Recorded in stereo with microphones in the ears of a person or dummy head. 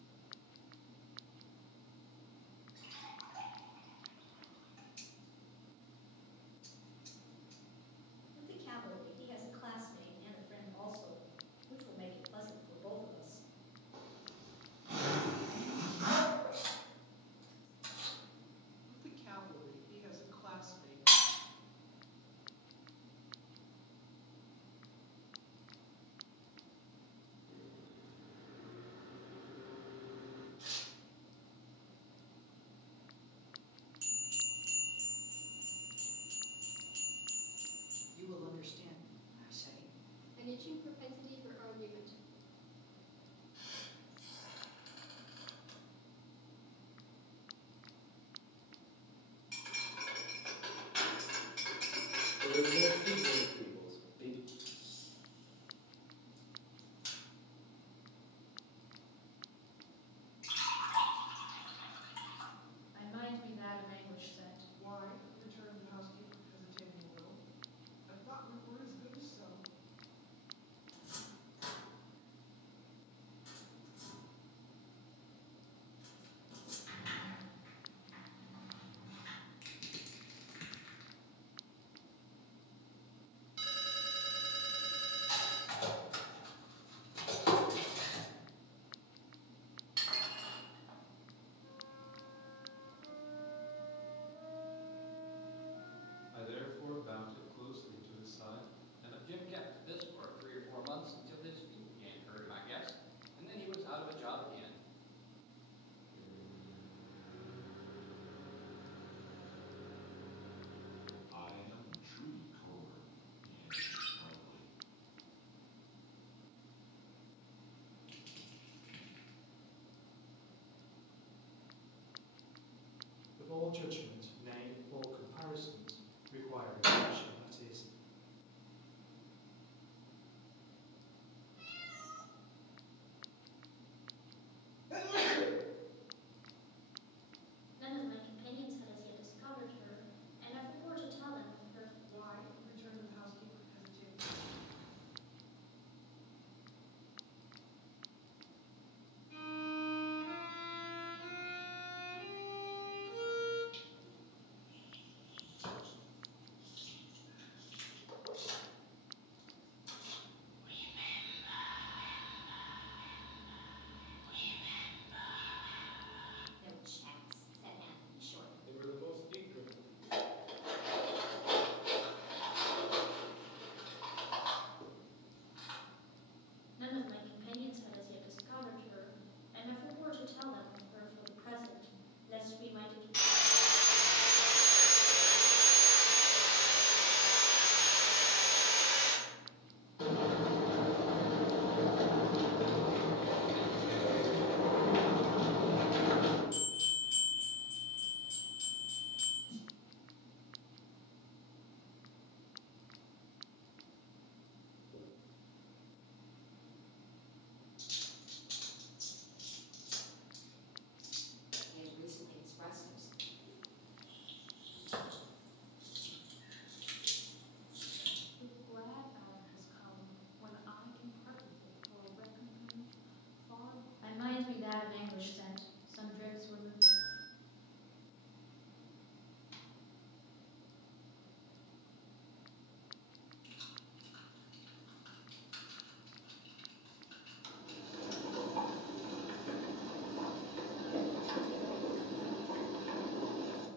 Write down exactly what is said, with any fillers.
With the cavalry, he has a classmate and a friend also, which will make it pleasant for both of us. With the cavalry, he has a classmate. You will understand me when I say an itching propensity for argument. I mind me that of anguish sent. Why? Returned the housekeeper, hesitating a little. I thought we were as good as so. I therefore bound it closely to his side, and Jim kept this for three or four months until his feet began to hurt him, I guess, and then he was out of a job again. I am Trudy Coburn, he answered proudly. But all judgment, nay, all comparisons, require reflection, that is, none of my companions had as yet discovered her, and I forbore to tell them of her. Why? Returned the housekeeper, hesitating. No chance, said Anthony shortly. They were the most ignorant of people. None of my companions had as yet discovered her, and I forbore to tell them of her for the present, lest we might interfere. He has recently expressed himself. The glad hour has come when I can part with it for a recompense far. I mind me that of anguish sent. Some drifts were moved.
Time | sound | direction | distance
2.8 | a splash | 25° right (ahead or behind) | 0.9 m
5.0 | scissors | 5° left (ahead or behind) | 0.5 m
8.3 | a woman speaking | 15° left (ahead or behind) | 0.9 m
13.9 | a zipper | 40° right (ahead or behind) | 0.9 m
16.3 | keys jangling | 40° right (ahead or behind) | 0.6 m
18.9 | a woman speaking | centre (ahead or behind) | 0.5 m
21.1 | breaking glass | 10° left (ahead or behind) | 0.8 m
27.5 | a microwave | 25° right (ahead or behind) | 0.8 m
30.6 | tearing paper | 35° right (ahead or behind) | 0.7 m
34.0 | a bell | 55° right (ahead or behind) | 0.5 m
38.1 | a man speaking | 40° right (ahead or behind) | 0.8 m
40.4 | a woman speaking | 15° right (ahead or behind) | 0.6 m
43.5 | a squeak | 50° left (ahead or behind) | 1.3 m
49.5 | cutlery clinking | centre (ahead or behind) | 1.0 m
52.4 | a man speaking | 40° left (ahead or behind) | 0.8 m
54.5 | tape being pulled | 45° left (ahead or behind) | 1.3 m
60.4 | a splash | 65° left (ahead or behind) | 0.9 m
62.9 | a woman speaking | 15° left (ahead or behind) | 0.7 m
64.8 | a woman speaking | 50° left (ahead or behind) | 1.2 m
70.9 | a cupboard door | 40° left (ahead or behind) | 0.6 m
76.9 | a sliding door | 50° left (ahead or behind) | 1.0 m
79.6 | crushing | 60° left (ahead or behind) | 0.6 m
83.6 | a ringtone | 50° right (ahead or behind) | 0.6 m
85.3 | a rattle | 50° left (ahead or behind) | 0.9 m
90.0 | dishes clattering | 25° right (ahead or behind) | 0.5 m
91.6 | a flute | 25° right (ahead or behind) | 1.1 m
96.3 | a man speaking | 35° left (ahead or behind) | 1.0 m
99.2 | a man speaking | 10° left (ahead or behind) | 0.6 m
106.1 | a microwave | 35° left (ahead or behind) | 1.1 m
111.3 | a man speaking | 75° left (ahead or behind) | 0.7 m
113.7 | a ringtone | 30° left (ahead or behind) | 0.9 m
118.1 | crushing | 5° left (ahead or behind) | 0.5 m
123.4 | a man speaking | 25° right (ahead or behind) | 0.9 m
126.8 | a door slam | 40° right (ahead or behind) | 0.6 m
131.6 | a cat meowing | 5° right (ahead or behind) | 0.9 m
134.9 | a sneeze | 30° left (ahead or behind) | 0.9 m
137.8 | a woman speaking | 50° left (ahead or behind) | 1.1 m
142.1 | a woman speaking | 15° right (ahead or behind) | 0.8 m
144.2 | an explosion | 45° right (ahead or behind) | 0.6 m
149.3 | a violin | 80° left | 0.8 m
153.7 | crushing | 35° left (ahead or behind) | 1.4 m
158.1 | keys jangling | 75° left (ahead or behind) | 1.1 m
160.3 | whispering | 25° right (ahead or behind) | 0.6 m
166.6 | a woman speaking | 20° right (ahead or behind) | 0.8 m
168.7 | a man speaking | 50° left (ahead or behind) | 0.9 m
170.0 | dishes clattering | 20° left (ahead or behind) | 1.0 m
174.8 | a finger snap | 5° right (ahead or behind) | 0.5 m
176.8 | a woman speaking | 55° left (ahead or behind) | 0.9 m
183.1 | sawing | 50° left (ahead or behind) | 1.3 m
190.0 | boiling | 40° left (ahead or behind) | 1.4 m
196.5 | a bell | 45° left (ahead or behind) | 1.3 m
199.5 | a snare drum | 55° left (ahead or behind) | 0.8 m
204.9 | a dropped coin | 50° left (ahead or behind) | 1.0 m
211.7 | a woman speaking | 35° left (ahead or behind) | 1.1 m
213.2 | crushing | 50° right (ahead or behind) | 0.7 m
218.4 | a woman speaking | 70° left (ahead or behind) | 0.7 m
224.0 | a woman speaking | 60° left (ahead or behind) | 0.7 m
226.8 | a bell | 5° right (ahead or behind) | 0.7 m
229.5 | tapping | 15° left (ahead or behind) | 0.6 m
233.4 | keys jangling | 50° left (ahead or behind) | 1.2 m
237.4 | boiling | 35° right (ahead or behind) | 0.6 m